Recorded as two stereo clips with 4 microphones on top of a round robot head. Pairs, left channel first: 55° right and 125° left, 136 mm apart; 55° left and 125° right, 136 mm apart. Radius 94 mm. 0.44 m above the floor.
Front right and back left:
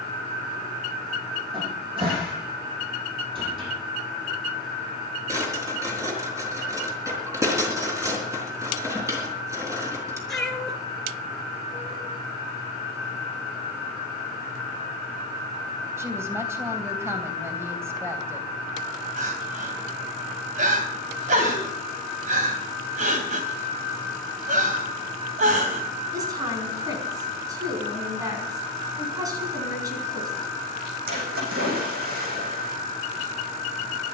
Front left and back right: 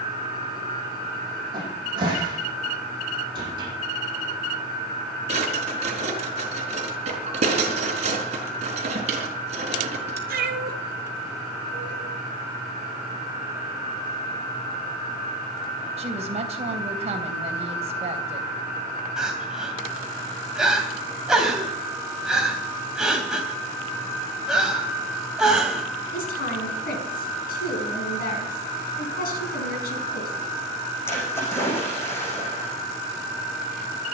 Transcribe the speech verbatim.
She was much longer coming than he expected. This time, the prince, too, was embarrassed and questioned the merchant closely.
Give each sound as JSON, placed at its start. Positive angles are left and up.
{"t": 1.5, "sound": "a cupboard door", "azimuth_deg": 180, "distance_m": 9.5}
{"t": 5.3, "sound": "a drawer", "azimuth_deg": -165, "distance_m": 4.0}
{"t": 10.3, "sound": "a cat meowing", "azimuth_deg": -140, "distance_m": 2.5}
{"t": 16.0, "sound": "a woman speaking", "azimuth_deg": -165, "distance_m": 3.0}
{"t": 19.2, "sound": "crying", "azimuth_deg": 150, "distance_m": 3.5}
{"t": 26.1, "sound": "a woman speaking", "azimuth_deg": 60, "distance_m": 4.5}
{"t": 31.1, "sound": "a splash", "azimuth_deg": 130, "distance_m": 8.5}